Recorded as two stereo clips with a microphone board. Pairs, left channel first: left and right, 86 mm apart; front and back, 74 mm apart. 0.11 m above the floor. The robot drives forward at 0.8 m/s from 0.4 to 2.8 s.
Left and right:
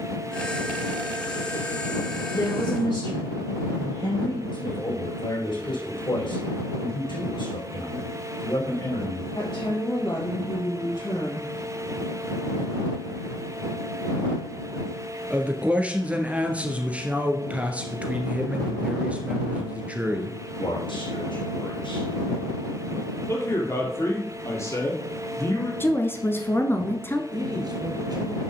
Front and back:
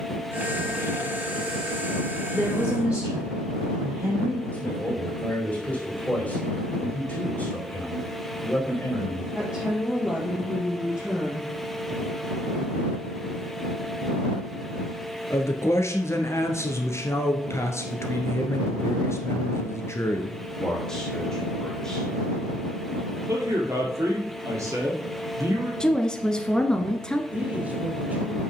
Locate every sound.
2.3 s a woman speaking: 105° left, 4 m; by 4.4 s 110° left, 4 m
4.5 s a man speaking: 70° left, 5 m
9.3 s a woman speaking: 105° left, 3.5 m
15.3 s a man speaking: 25° right, 1.6 m
20.6 s a man speaking: 80° left, 4.5 m
23.3 s a man speaking: 140° left, 3.5 m
25.8 s a woman speaking: 70° left, 1.2 m
27.3 s a woman speaking: 115° right, 2.5 m